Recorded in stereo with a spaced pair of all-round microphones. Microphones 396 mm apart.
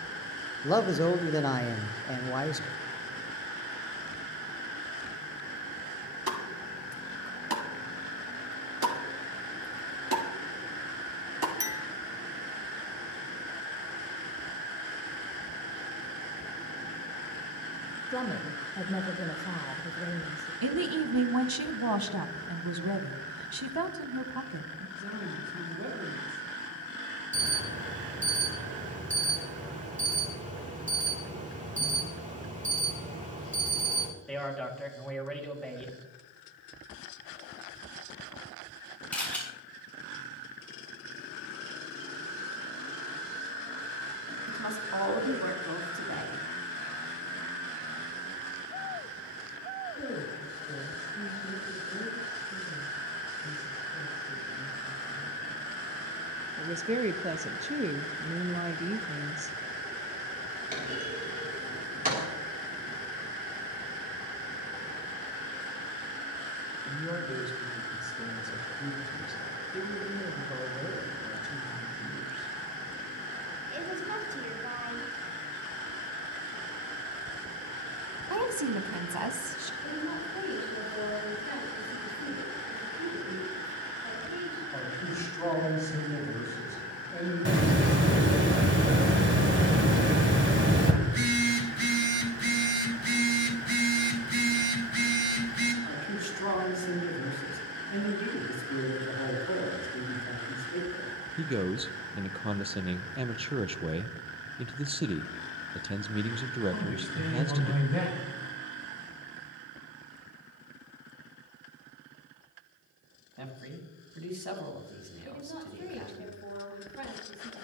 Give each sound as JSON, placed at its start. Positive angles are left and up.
{"t": 0.6, "sound": "a man speaking", "side_deg": 10, "distance_m": 0.8}
{"t": 6.3, "sound": "a pop", "side_deg": -65, "distance_m": 1.9}
{"t": 11.6, "sound": "a clink", "side_deg": -10, "distance_m": 1.0}
{"t": 18.1, "sound": "a woman speaking", "side_deg": 10, "distance_m": 1.1}
{"t": 20.6, "sound": "a woman speaking", "side_deg": -60, "distance_m": 1.1}
{"t": 25.0, "sound": "a woman speaking", "side_deg": -35, "distance_m": 3.0}
{"t": 27.3, "sound": "an alarm", "side_deg": -20, "distance_m": 3.5}
{"t": 34.3, "sound": "a man speaking", "side_deg": 0, "distance_m": 3.0}
{"t": 39.1, "sound": "a camera shutter", "side_deg": 5, "distance_m": 8.0}
{"t": 44.5, "sound": "a woman speaking", "side_deg": -50, "distance_m": 2.5}
{"t": 50.0, "sound": "a woman speaking", "side_deg": -5, "distance_m": 8.0}
{"t": 56.6, "sound": "a woman speaking", "side_deg": -20, "distance_m": 0.5}
{"t": 60.7, "sound": "a clunk", "side_deg": -20, "distance_m": 4.0}
{"t": 66.8, "sound": "a man speaking", "side_deg": 0, "distance_m": 2.5}
{"t": 73.7, "sound": "a woman speaking", "side_deg": -20, "distance_m": 1.6}
{"t": 78.3, "sound": "a woman speaking", "side_deg": -75, "distance_m": 1.0}
{"t": 79.8, "sound": "a woman speaking", "side_deg": -80, "distance_m": 8.0}
{"t": 84.7, "sound": "a man speaking", "side_deg": 5, "distance_m": 7.0}
{"t": 87.5, "sound": "a hiss", "side_deg": -30, "distance_m": 2.0}
{"t": 91.0, "sound": "a phone buzzing", "side_deg": -60, "distance_m": 2.0}
{"t": 95.8, "sound": "a man speaking", "side_deg": 40, "distance_m": 4.0}
{"t": 101.4, "sound": "a man speaking", "side_deg": -15, "distance_m": 0.6}
{"t": 106.7, "sound": "a man speaking", "side_deg": -65, "distance_m": 8.5}
{"t": 113.4, "sound": "a man speaking", "side_deg": -75, "distance_m": 3.0}
{"t": 115.2, "sound": "a woman speaking", "side_deg": -85, "distance_m": 3.5}